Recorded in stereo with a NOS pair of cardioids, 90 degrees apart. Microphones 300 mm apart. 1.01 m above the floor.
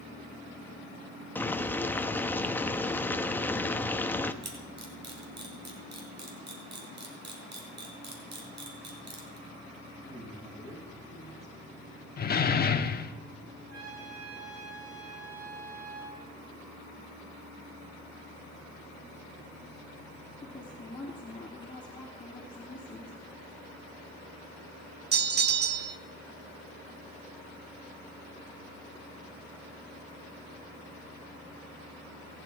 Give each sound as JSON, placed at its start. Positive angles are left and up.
{"t": 1.4, "sound": "boiling", "azimuth_deg": 5, "distance_m": 1.0}
{"t": 4.4, "sound": "a camera shutter", "azimuth_deg": -35, "distance_m": 4.5}
{"t": 10.1, "sound": "a man speaking", "azimuth_deg": -10, "distance_m": 6.5}
{"t": 12.2, "sound": "a door slam", "azimuth_deg": 35, "distance_m": 1.2}
{"t": 13.7, "sound": "a trumpet", "azimuth_deg": -60, "distance_m": 4.5}
{"t": 20.4, "sound": "a woman speaking", "azimuth_deg": 15, "distance_m": 3.0}
{"t": 25.1, "sound": "a bell", "azimuth_deg": -35, "distance_m": 0.8}